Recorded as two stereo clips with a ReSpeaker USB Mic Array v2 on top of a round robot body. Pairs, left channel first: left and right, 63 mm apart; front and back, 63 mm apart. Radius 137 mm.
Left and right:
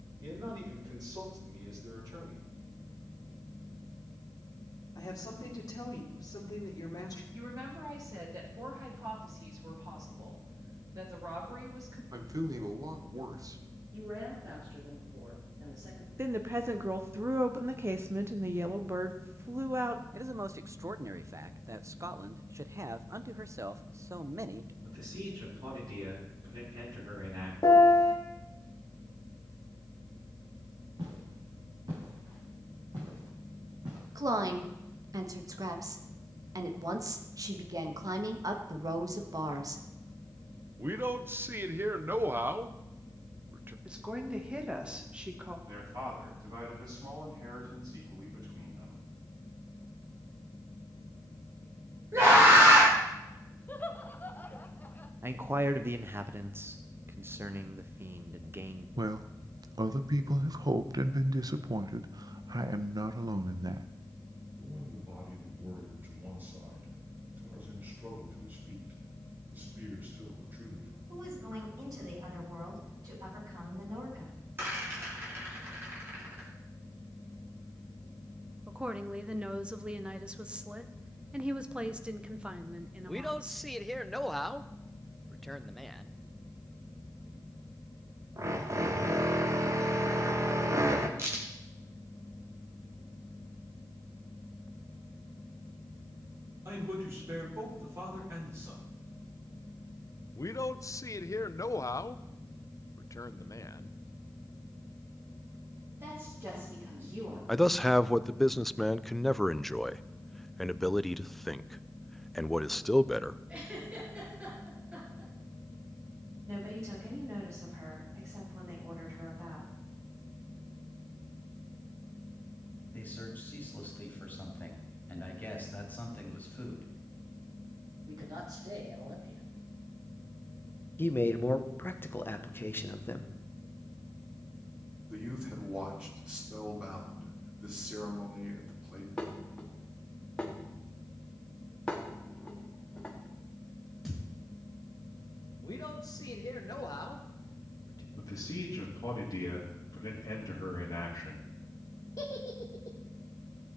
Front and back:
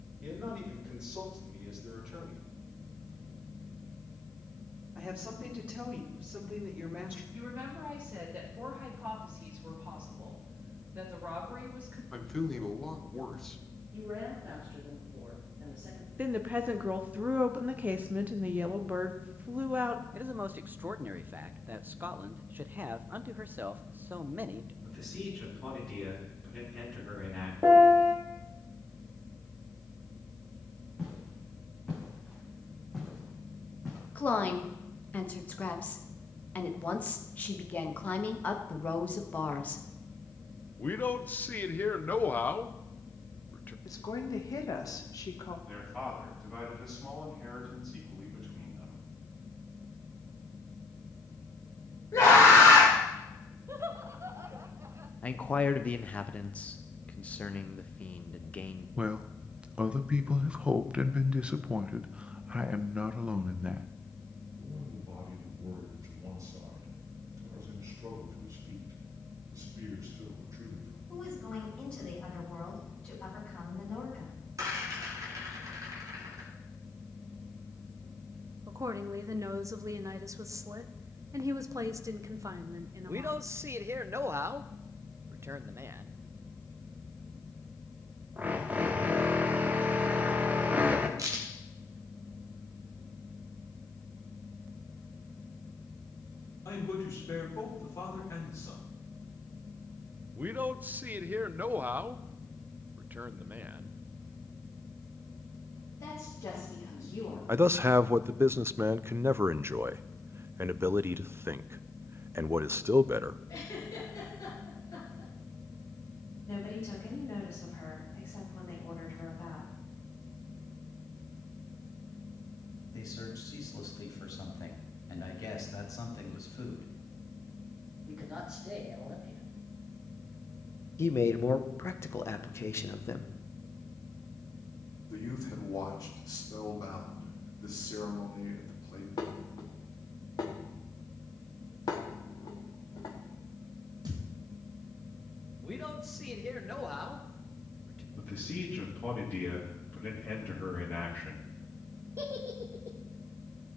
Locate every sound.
0.2 s a man speaking: 100° right, 6.5 m
5.0 s a woman speaking: 110° left, 2 m
7.3 s a woman speaking: 115° right, 5 m
12.1 s a man speaking: 85° right, 1.5 m
13.9 s a woman speaking: 115° right, 4.5 m
16.2 s a woman speaking: 125° right, 0.9 m
20.1 s a man speaking: 125° right, 0.7 m
24.8 s a man speaking: 85° right, 8 m
27.6 s a piano: 120° left, 1.3 m
31.0 s footsteps: 85° right, 4 m; by 34.0 s 90° right, 2.5 m
34.1 s a woman speaking: 65° right, 1.4 m
40.8 s a man speaking: 50° right, 1.0 m
43.9 s a woman speaking: 15° right, 1.7 m
45.7 s a man speaking: 85° right, 7 m
52.1 s a scream: 45° right, 4 m
53.7 s laughter: 145° left, 1.2 m
55.2 s a man speaking: 60° right, 0.7 m
59.0 s a man speaking: 105° right, 0.7 m
64.6 s a man speaking: 150° right, 6.5 m
71.1 s a woman speaking: 70° right, 7.5 m
74.6 s a rattle: 145° right, 3 m
78.7 s a woman speaking: 160° right, 1.0 m
83.1 s a man speaking: 175° left, 0.8 m
88.4 s a drill: 120° right, 1.3 m
91.2 s a crack: 140° right, 1.8 m
96.7 s a man speaking: 45° right, 4.5 m
100.4 s a man speaking: 120° left, 0.6 m
106.0 s a woman speaking: 40° right, 2.5 m
107.5 s a man speaking: 175° left, 0.5 m
113.5 s a giggle: 25° right, 7 m
116.5 s a woman speaking: 50° right, 7 m
122.9 s a man speaking: 25° left, 2.5 m
128.1 s a man speaking: 100° right, 4 m
131.0 s a man speaking: 40° left, 1.0 m
135.1 s a man speaking: 15° right, 3.5 m
139.2 s dishes clattering: 15° left, 1.4 m
144.1 s a thud: straight behind, 2 m
145.6 s a man speaking: 90° left, 1.9 m
148.2 s a man speaking: 65° left, 1.6 m
152.2 s a giggle: 130° left, 0.9 m